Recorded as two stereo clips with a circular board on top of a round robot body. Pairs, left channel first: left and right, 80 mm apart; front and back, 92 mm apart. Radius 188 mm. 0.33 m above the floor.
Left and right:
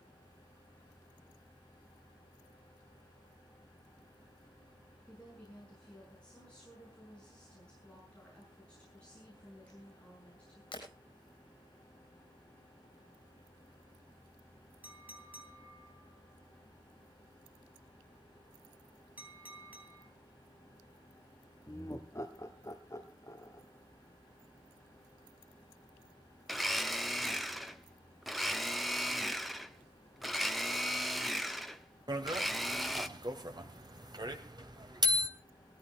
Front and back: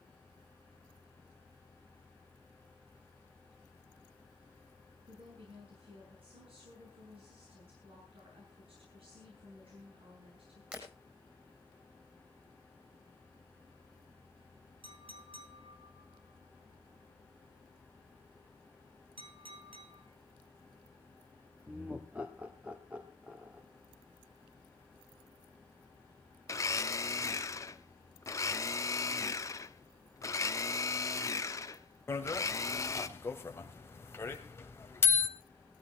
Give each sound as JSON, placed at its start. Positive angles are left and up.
{"t": 5.1, "sound": "a woman speaking", "azimuth_deg": 165, "distance_m": 6.0}
{"t": 10.7, "sound": "breaking glass", "azimuth_deg": 100, "distance_m": 5.0}
{"t": 14.8, "sound": "a clink", "azimuth_deg": -160, "distance_m": 3.0}
{"t": 21.7, "sound": "laughter", "azimuth_deg": 110, "distance_m": 1.6}
{"t": 26.5, "sound": "a blender", "azimuth_deg": 0, "distance_m": 1.4}
{"t": 32.1, "sound": "a bicycle bell", "azimuth_deg": -65, "distance_m": 2.0}